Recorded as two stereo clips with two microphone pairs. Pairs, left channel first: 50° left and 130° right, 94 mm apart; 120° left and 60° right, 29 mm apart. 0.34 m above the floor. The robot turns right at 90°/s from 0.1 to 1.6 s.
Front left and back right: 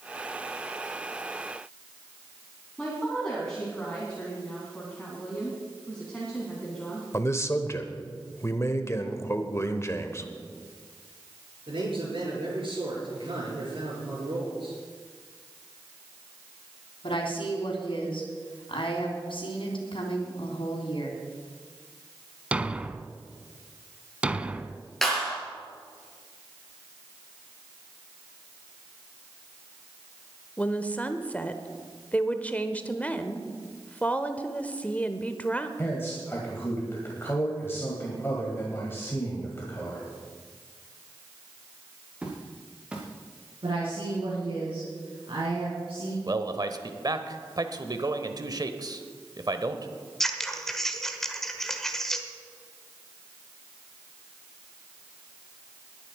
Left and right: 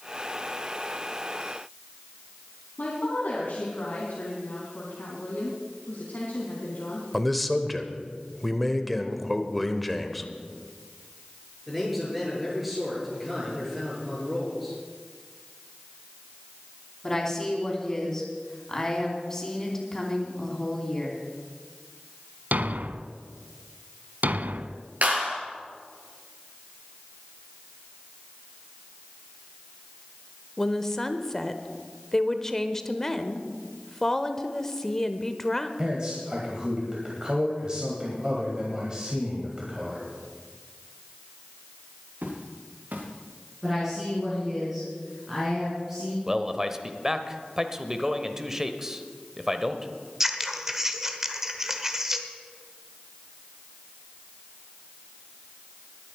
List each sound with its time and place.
2.8 s a woman speaking: 130° left, 2.5 m
7.1 s a man speaking: 35° left, 1.0 m
11.7 s a man speaking: 150° right, 7.5 m
17.0 s a woman speaking: 50° left, 3 m
22.5 s a thud: 55° right, 0.6 m
25.0 s a clap: 40° right, 5 m
30.6 s a woman speaking: 80° left, 0.9 m
35.8 s a man speaking: 10° right, 2.5 m
42.2 s footsteps: 55° right, 3.5 m
43.6 s a woman speaking: 145° right, 5 m
46.3 s a man speaking: 125° right, 1.1 m
50.2 s scissors: 25° right, 1.1 m